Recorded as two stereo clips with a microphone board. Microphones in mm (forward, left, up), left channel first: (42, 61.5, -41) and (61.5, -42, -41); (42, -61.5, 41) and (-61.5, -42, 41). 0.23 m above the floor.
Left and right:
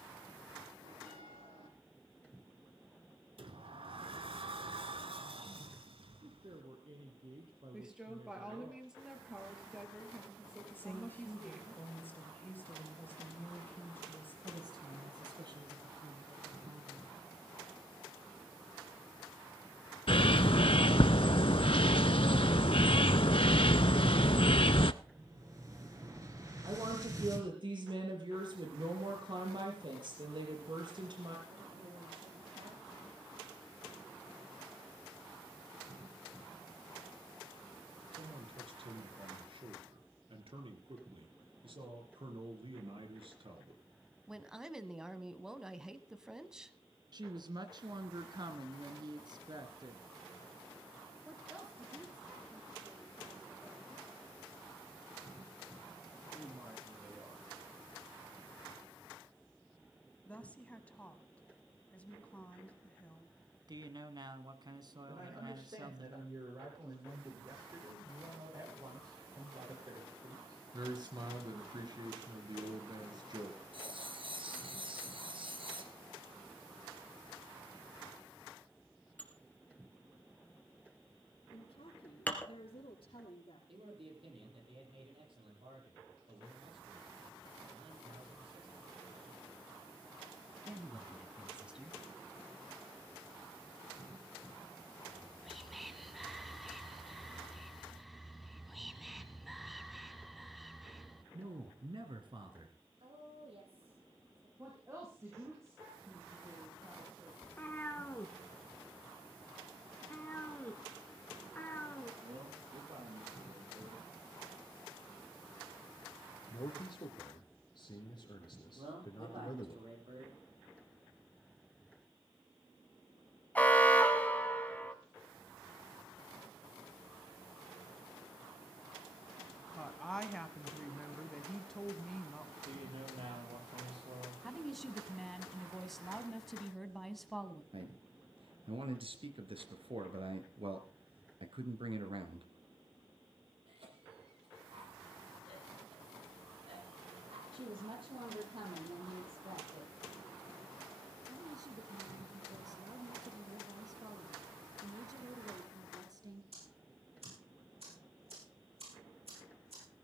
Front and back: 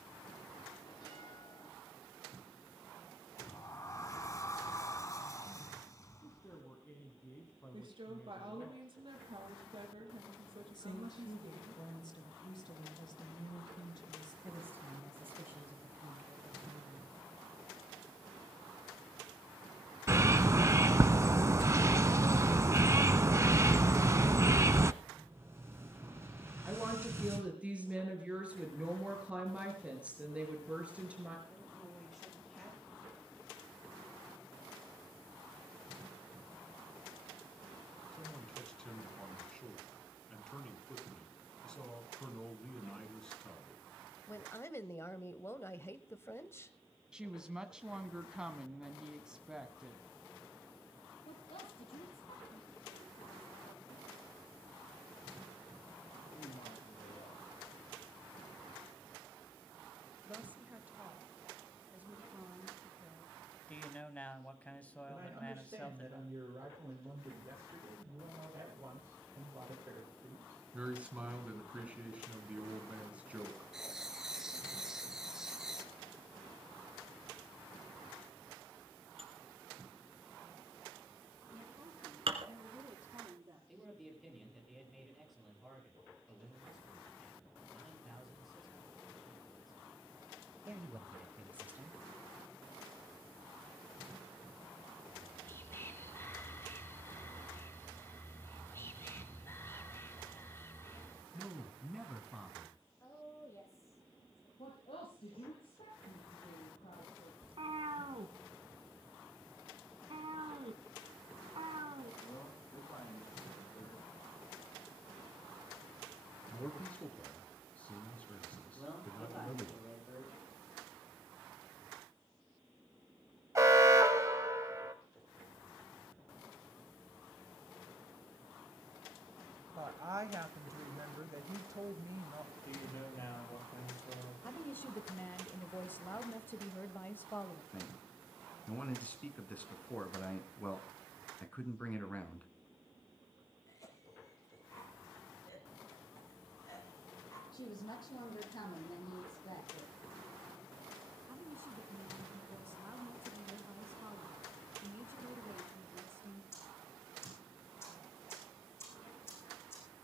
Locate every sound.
0.8 s a bell: 55° right, 6 m
3.4 s a sliding door: 70° right, 0.9 m
6.2 s a woman speaking: 75° right, 2.5 m
7.7 s a woman speaking: 160° right, 4 m
10.7 s a woman speaking: 30° left, 4.5 m
14.4 s a woman speaking: 120° right, 4.5 m
20.1 s a bird: 115° left, 0.6 m
25.0 s an explosion: 130° right, 3 m
26.6 s a woman speaking: 115° right, 5 m
31.5 s a woman speaking: 100° right, 7 m
38.1 s a man speaking: 90° right, 3.5 m
44.3 s a woman speaking: 5° right, 1.1 m
47.1 s a woman speaking: 110° right, 1.8 m
51.2 s a woman speaking: 5° right, 8.5 m
56.1 s a man speaking: 15° right, 7.5 m
60.2 s a woman speaking: 140° left, 1.5 m
63.7 s a man speaking: 80° right, 1.4 m
65.1 s a man speaking: 125° right, 9 m
70.7 s a man speaking: 115° right, 3 m
73.7 s writing: 105° right, 1.5 m
79.2 s dishes clattering: 175° left, 2.5 m
81.5 s a woman speaking: 125° left, 5 m
83.7 s a man speaking: 100° right, 7.5 m
90.7 s a woman speaking: 145° right, 1.1 m
95.1 s whispering: 10° left, 1.3 m
101.3 s a man speaking: 100° right, 2.5 m
103.0 s a woman speaking: 70° right, 6.5 m
104.6 s a woman speaking: 20° right, 7.5 m
107.4 s a cat meowing: 170° left, 1.4 m
112.2 s a man speaking: 65° right, 5 m
116.5 s a man speaking: 65° left, 3 m
118.8 s a man speaking: 95° right, 8.5 m
123.5 s an alarm: 155° left, 1.2 m
129.8 s a woman speaking: straight behind, 1.3 m
132.6 s a man speaking: 75° right, 6 m
134.4 s a woman speaking: 15° left, 1.3 m
137.7 s a man speaking: 85° right, 2 m
143.7 s a cough: 65° right, 6 m
147.5 s a woman speaking: 55° right, 5 m
151.3 s a woman speaking: 125° right, 2.5 m
156.5 s ticking: 75° right, 7.5 m